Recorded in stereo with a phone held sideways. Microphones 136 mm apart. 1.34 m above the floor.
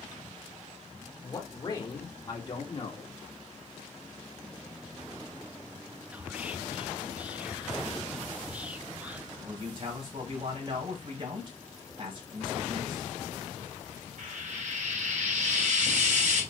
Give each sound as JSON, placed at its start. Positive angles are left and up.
{"t": 1.2, "sound": "a man speaking", "side_deg": 30, "distance_m": 4.0}
{"t": 6.1, "sound": "whispering", "side_deg": -10, "distance_m": 0.7}
{"t": 9.4, "sound": "a man speaking", "side_deg": -40, "distance_m": 5.0}
{"t": 14.2, "sound": "frying", "side_deg": -60, "distance_m": 5.0}